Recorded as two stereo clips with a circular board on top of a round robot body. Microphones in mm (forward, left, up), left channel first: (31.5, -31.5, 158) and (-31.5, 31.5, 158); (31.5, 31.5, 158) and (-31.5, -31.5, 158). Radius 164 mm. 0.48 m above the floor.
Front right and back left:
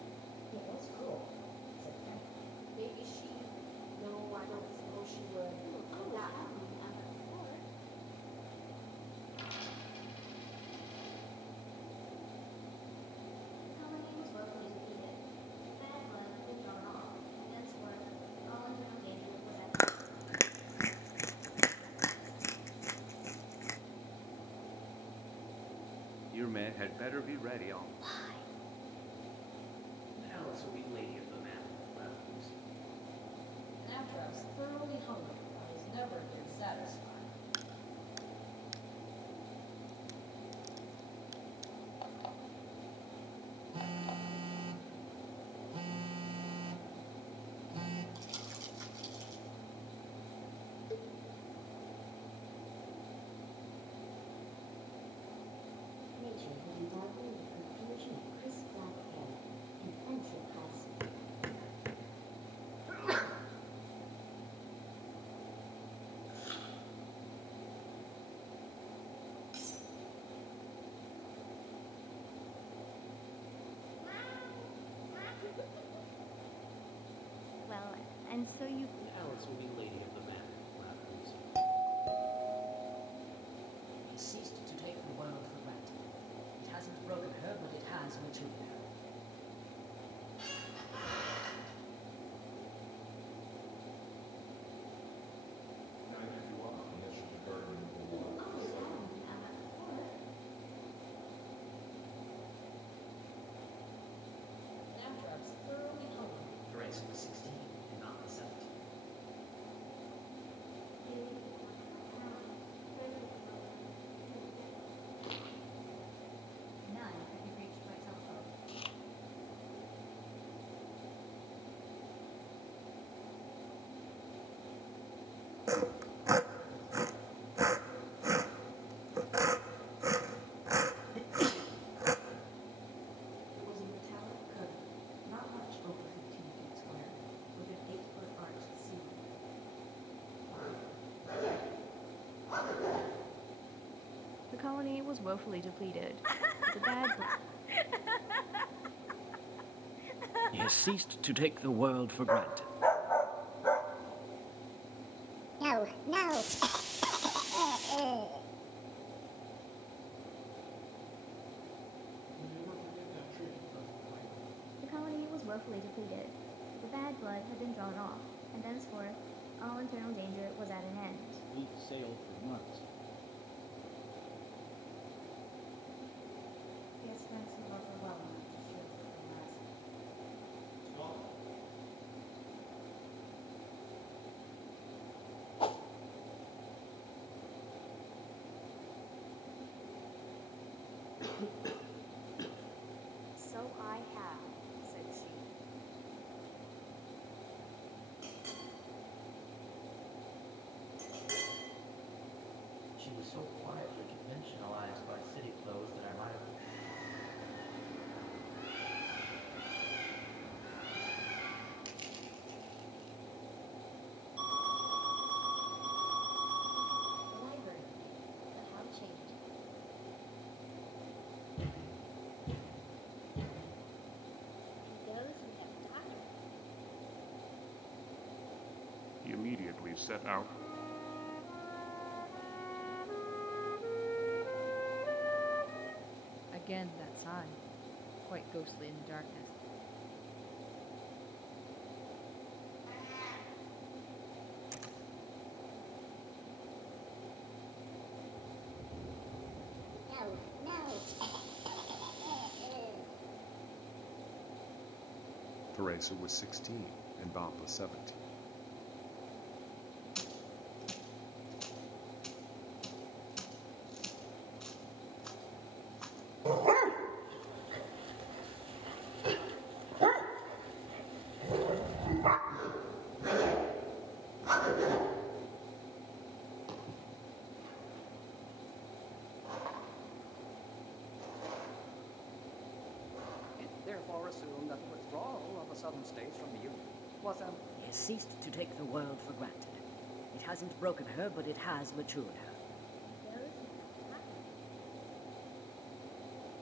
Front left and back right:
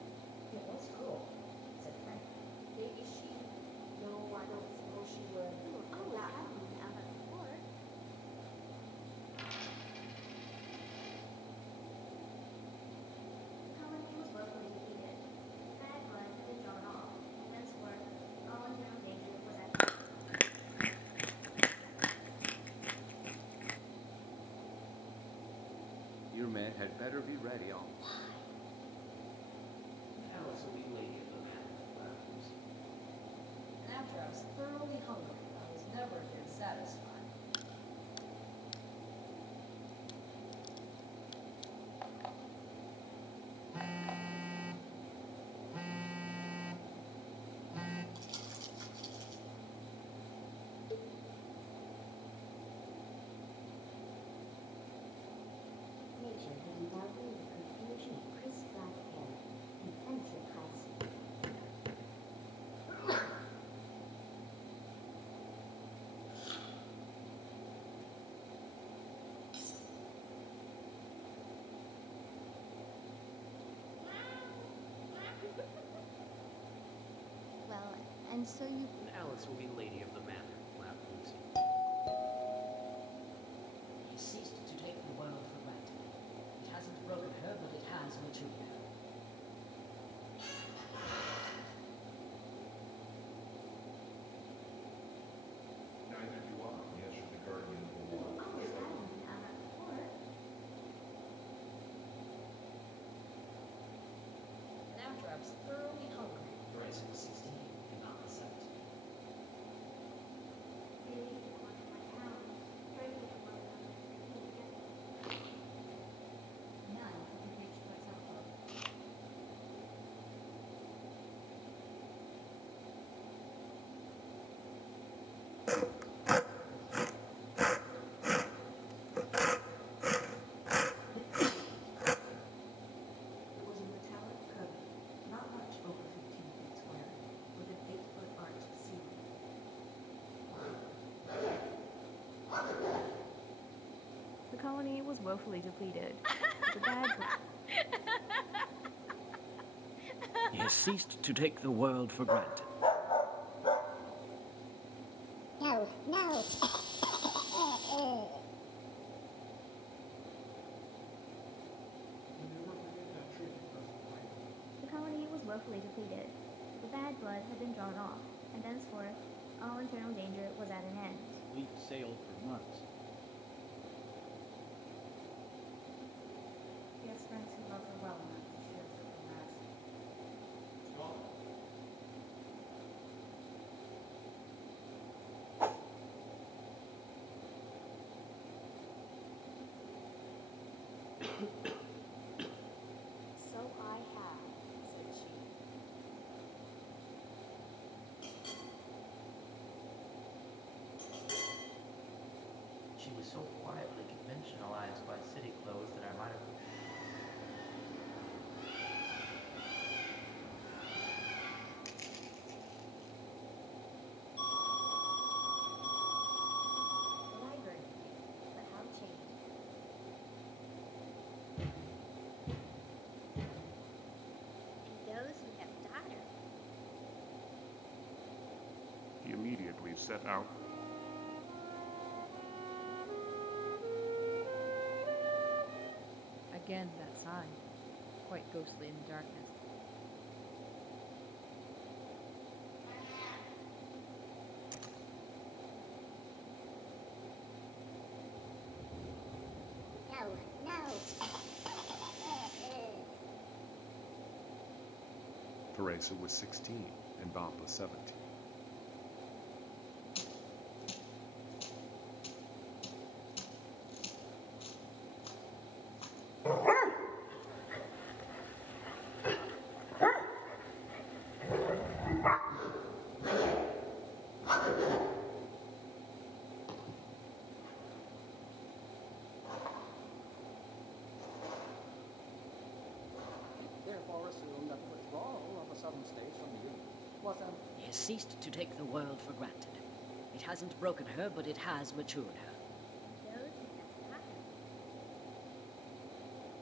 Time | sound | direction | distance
0.5 | a woman speaking | 5° right | 3.5 m
2.7 | a woman speaking | 175° right | 3.5 m
5.6 | a woman speaking | 60° right | 2.0 m
9.3 | a dropped coin | 35° right | 6 m
13.7 | a woman speaking | 10° right | 9 m
19.7 | chewing | 15° right | 0.9 m
26.3 | a man speaking | 165° right | 1.4 m
28.0 | whispering | 45° left | 3 m
30.2 | a man speaking | 45° left | 9.5 m
33.8 | a man speaking | 80° right | 5 m
37.5 | a crack | 80° left | 0.6 m
42.0 | an alarm clock | 30° right | 2 m
43.7 | a phone buzzing | 150° left | 1.1 m
48.1 | crumpling | 175° right | 6.5 m
50.9 | a cowbell | 5° left | 0.8 m
56.2 | a woman speaking | 115° left | 2.5 m
61.0 | hammering | 160° right | 1.6 m
62.9 | a sneeze | 55° left | 2 m
66.3 | chewing | 15° left | 8.5 m
69.5 | cutlery clinking | 170° right | 3.5 m
74.0 | a cat meowing | 100° right | 4 m
75.4 | a giggle | 65° right | 1.9 m
77.7 | a woman speaking | 110° right | 0.9 m
79.0 | a man speaking | 50° right | 2 m
81.5 | a doorbell | 80° left | 2.5 m
84.0 | a man speaking | 85° left | 3.5 m
90.1 | a squeak | 35° left | 8 m
96.1 | a man speaking | 25° right | 9 m
98.1 | a woman speaking | 10° right | 9.5 m
104.9 | a man speaking | 50° right | 4 m
106.7 | a man speaking | 35° left | 9 m
111.0 | a woman speaking | 35° right | 5.5 m
115.1 | footsteps | 35° right | 7 m
116.8 | a woman speaking | 150° right | 4 m
118.7 | chewing | 35° right | 0.6 m
125.7 | sawing | 135° left | 1.4 m
131.2 | a sneeze | 40° left | 2.5 m
133.6 | a woman speaking | 95° left | 7 m
140.5 | a zipper | 15° left | 7.5 m
144.5 | a woman speaking | 75° left | 0.8 m
146.2 | laughter | 25° right | 0.9 m
150.5 | a man speaking | 175° right | 0.7 m
152.3 | a dog barking | 20° left | 1.5 m
155.6 | a cough | 45° left | 1.1 m
162.3 | a man speaking | 95° left | 7.5 m
164.8 | a woman speaking | 175° left | 1.2 m
171.5 | a man speaking | 55° right | 1.4 m
177.0 | a woman speaking | 65° right | 4.5 m
180.8 | a man speaking | 10° right | 7 m
185.6 | a whoosh | 65° right | 0.6 m
191.2 | a cough | 55° right | 1.5 m
193.4 | a woman speaking | 70° left | 1.6 m
198.2 | a clink | 75° left | 7.5 m
203.0 | a man speaking | 135° left | 5.5 m
206.6 | a bird | 15° left | 9.5 m
211.8 | crushing | 100° left | 4 m
214.4 | an alarm | 55° left | 9.5 m
217.3 | a woman speaking | 165° left | 3.5 m
221.6 | a thud | 35° right | 5 m
224.8 | a woman speaking | 50° right | 1.5 m
229.2 | a man speaking | 170° right | 1.4 m
230.6 | a flute | 115° right | 0.8 m
236.5 | a woman speaking | 95° right | 1.0 m
242.9 | a cat meowing | 5° left | 4 m
244.7 | a finger snap | 170° right | 6.5 m
248.4 | a bird | 115° left | 2.5 m
250.1 | a cough | 145° left | 2 m
255.7 | a man speaking | 5° right | 0.9 m
260.1 | a dropped coin | 40° left | 1.5 m
266.4 | a dog barking | 120° left | 1.4 m
272.5 | a zipper | 85° left | 7.5 m
276.7 | footsteps | 90° left | 8.5 m
283.6 | a man speaking | 130° right | 1.9 m
287.8 | a man speaking | 60° right | 1.0 m
293.0 | a woman speaking | 20° right | 1.2 m